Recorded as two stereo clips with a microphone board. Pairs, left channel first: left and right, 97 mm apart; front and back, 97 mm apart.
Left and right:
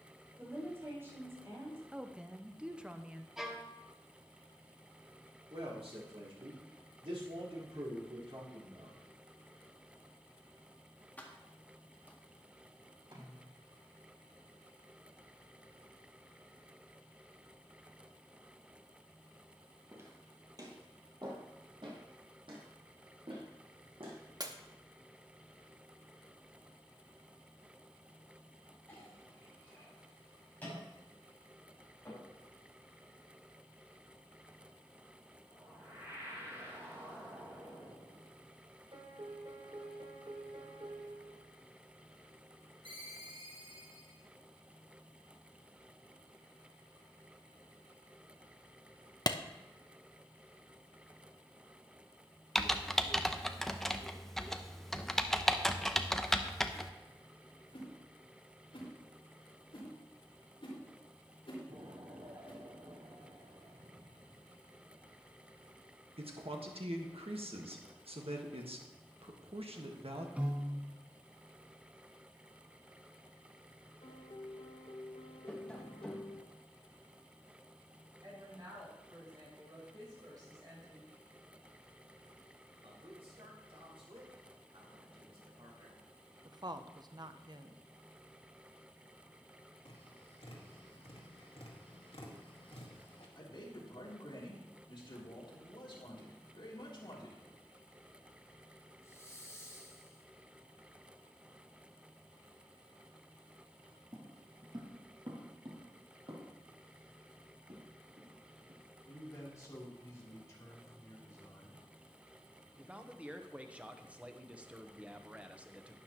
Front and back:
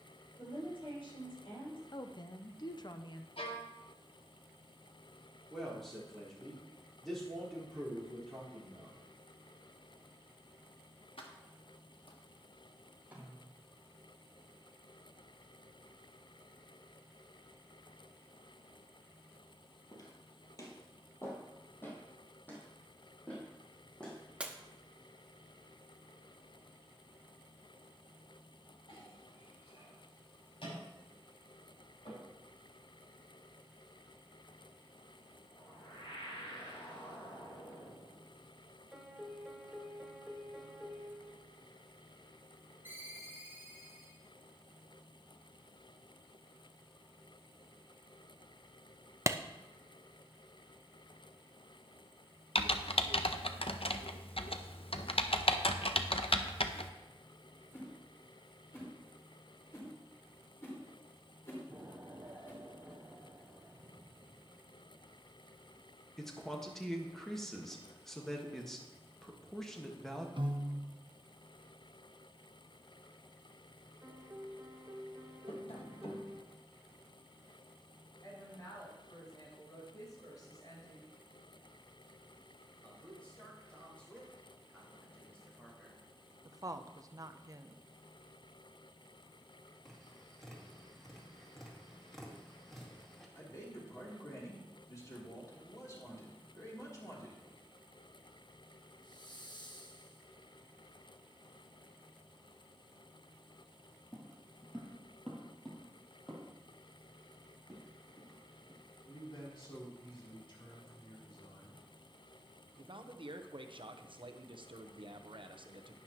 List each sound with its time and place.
0.4 s a woman speaking: 25° right, 5 m
1.9 s a woman speaking: 15° right, 0.6 m
3.4 s a violin: 5° right, 1.1 m
5.5 s a man speaking: 85° right, 4.5 m
11.2 s keys jangling: 15° left, 1.5 m
13.1 s a snare drum: 110° right, 5 m
19.9 s footsteps: 35° right, 2 m; by 24.2 s 80° right, 4.5 m
24.4 s breaking glass: 105° right, 0.8 m
28.9 s a clink: 15° left, 6 m
35.5 s a whoosh: 30° right, 2 m
38.9 s a piano: 95° right, 1.3 m
42.9 s a ringtone: 115° right, 3.5 m
49.3 s a clap: 125° left, 0.5 m
52.5 s typing on a keyboard: 5° left, 0.6 m
57.7 s a whoosh: 60° left, 5 m
61.7 s an explosion: 110° right, 2.0 m
66.2 s a man speaking: 85° right, 1.5 m
70.4 s a piano: 160° right, 2.5 m
74.0 s a piano: 115° left, 1.3 m
75.5 s tapping: 10° left, 1.3 m
78.2 s a woman speaking: 45° right, 6 m
82.8 s a man speaking: 80° right, 5 m
86.5 s a woman speaking: 130° right, 0.7 m
89.8 s tapping: 90° left, 2 m
93.3 s a man speaking: 55° left, 3.5 m
99.0 s a hiss: 30° left, 1.0 m
104.1 s footsteps: 80° right, 1.5 m; by 108.8 s 90° right, 4.5 m
109.0 s a man speaking: 30° left, 3 m
112.8 s a man speaking: 165° right, 0.9 m